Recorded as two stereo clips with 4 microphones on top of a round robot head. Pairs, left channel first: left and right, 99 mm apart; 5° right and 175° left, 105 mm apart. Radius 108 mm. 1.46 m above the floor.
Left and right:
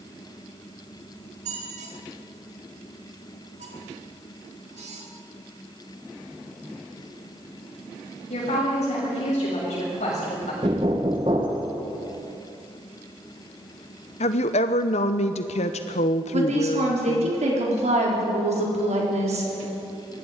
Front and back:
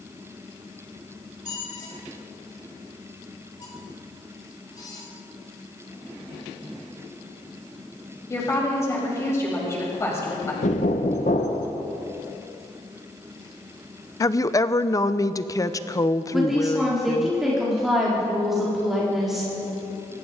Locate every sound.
1.4 s a squeak: 70° right, 1.1 m
8.3 s a woman speaking: 65° left, 7.5 m
10.6 s knocking: 35° right, 0.8 m
14.2 s a woman speaking: 60° left, 0.6 m
16.3 s a woman speaking: 95° right, 4 m